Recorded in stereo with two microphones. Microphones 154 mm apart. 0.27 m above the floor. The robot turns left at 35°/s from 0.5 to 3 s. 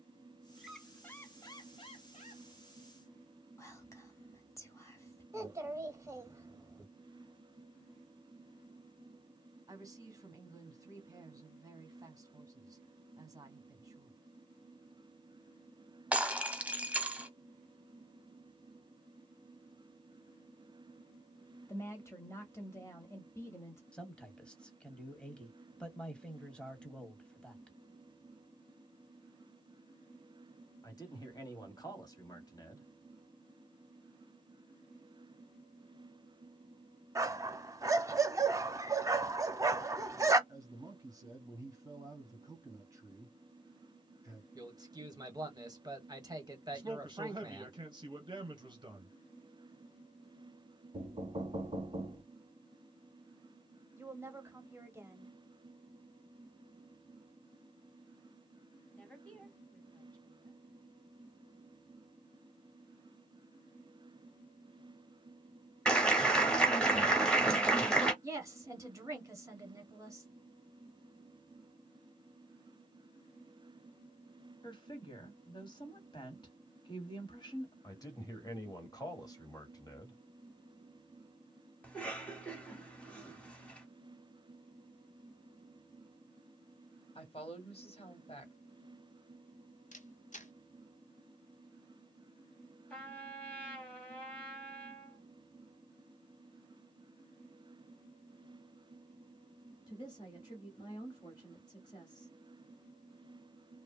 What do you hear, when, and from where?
0.6 s a squeak: 175° right, 0.9 m; by 2.4 s 120° left, 0.9 m
3.6 s whispering: 20° left (ahead or behind), 1.2 m
5.3 s a child speaking: 20° right (ahead or behind), 0.8 m
9.7 s a woman speaking: 25° right (ahead or behind), 1.9 m
16.1 s breaking glass: 10° right (ahead or behind), 0.6 m
21.7 s a woman speaking: 20° left (ahead or behind), 1.0 m
23.9 s a man speaking: 5° left (ahead or behind), 1.2 m
30.8 s a man speaking: 25° left (ahead or behind), 1.5 m
37.1 s a dog barking: 20° right (ahead or behind), 0.5 m
40.5 s a man speaking: 20° right (ahead or behind), 2.0 m
44.5 s a man speaking: 25° right (ahead or behind), 1.2 m
46.7 s a man speaking: 30° right (ahead or behind), 1.4 m
50.9 s knocking: 35° right (ahead or behind), 1.4 m
54.0 s a woman speaking: 15° right (ahead or behind), 0.9 m
58.9 s a woman speaking: 10° left (ahead or behind), 2 m
65.8 s a clap: 5° left (ahead or behind), 1.4 m
68.2 s a woman speaking: 20° right (ahead or behind), 1.5 m
74.6 s a woman speaking: 30° left (ahead or behind), 1.4 m
77.8 s a man speaking: 25° left (ahead or behind), 1.4 m
81.8 s a cough: 10° left (ahead or behind), 2.0 m
87.2 s a woman speaking: 40° left (ahead or behind), 1.6 m
89.9 s a camera shutter: 55° left (ahead or behind), 0.8 m
92.9 s a trumpet: 10° left (ahead or behind), 1.9 m
99.9 s a woman speaking: 30° left (ahead or behind), 1.5 m